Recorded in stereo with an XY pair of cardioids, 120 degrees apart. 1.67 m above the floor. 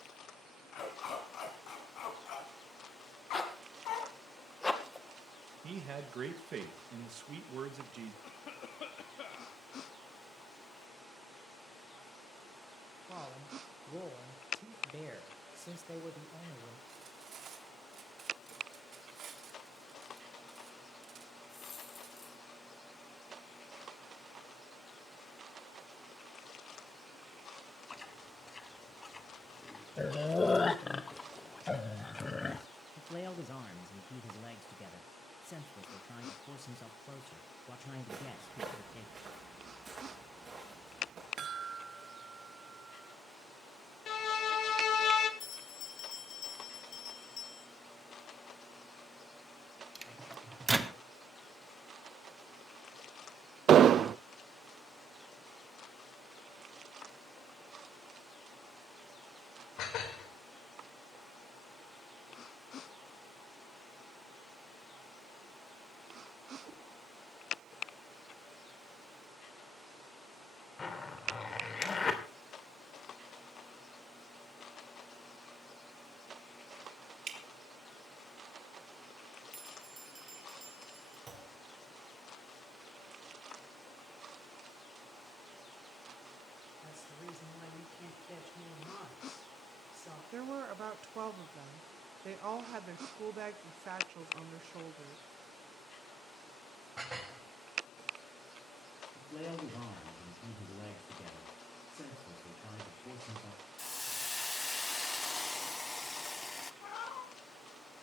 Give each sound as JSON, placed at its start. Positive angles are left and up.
{"t": 0.7, "sound": "a dog barking", "azimuth_deg": 60, "distance_m": 5.5}
{"t": 3.3, "sound": "a zipper", "azimuth_deg": 10, "distance_m": 2.0}
{"t": 5.6, "sound": "a man speaking", "azimuth_deg": -50, "distance_m": 2.5}
{"t": 8.2, "sound": "a cough", "azimuth_deg": 55, "distance_m": 2.5}
{"t": 13.1, "sound": "a man speaking", "azimuth_deg": -5, "distance_m": 1.7}
{"t": 16.9, "sound": "cutlery clinking", "azimuth_deg": -60, "distance_m": 3.0}
{"t": 21.5, "sound": "a dropped coin", "azimuth_deg": 35, "distance_m": 7.5}
{"t": 27.9, "sound": "chewing", "azimuth_deg": 15, "distance_m": 1.2}
{"t": 33.0, "sound": "a man speaking", "azimuth_deg": 15, "distance_m": 1.4}
{"t": 38.1, "sound": "footsteps", "azimuth_deg": -40, "distance_m": 7.0}
{"t": 41.4, "sound": "a chime", "azimuth_deg": -55, "distance_m": 1.2}
{"t": 44.1, "sound": "a violin", "azimuth_deg": 50, "distance_m": 1.9}
{"t": 45.4, "sound": "a bell", "azimuth_deg": 55, "distance_m": 4.0}
{"t": 50.0, "sound": "a microwave", "azimuth_deg": -20, "distance_m": 1.5}
{"t": 53.7, "sound": "an explosion", "azimuth_deg": -55, "distance_m": 0.5}
{"t": 59.8, "sound": "dishes clattering", "azimuth_deg": 70, "distance_m": 5.0}
{"t": 66.6, "sound": "a cat meowing", "azimuth_deg": -70, "distance_m": 6.0}
{"t": 70.8, "sound": "a zipper", "azimuth_deg": 25, "distance_m": 3.0}
{"t": 77.3, "sound": "dripping", "azimuth_deg": -45, "distance_m": 3.0}
{"t": 79.5, "sound": "a bell", "azimuth_deg": -25, "distance_m": 7.0}
{"t": 81.3, "sound": "a clunk", "azimuth_deg": -35, "distance_m": 7.0}
{"t": 86.8, "sound": "a woman speaking", "azimuth_deg": 0, "distance_m": 7.5}
{"t": 90.3, "sound": "a woman speaking", "azimuth_deg": -55, "distance_m": 1.3}
{"t": 97.0, "sound": "dishes clattering", "azimuth_deg": -15, "distance_m": 6.0}
{"t": 99.2, "sound": "a man speaking", "azimuth_deg": 10, "distance_m": 4.5}
{"t": 103.8, "sound": "a hiss", "azimuth_deg": 10, "distance_m": 1.0}
{"t": 106.8, "sound": "a cat meowing", "azimuth_deg": 60, "distance_m": 3.5}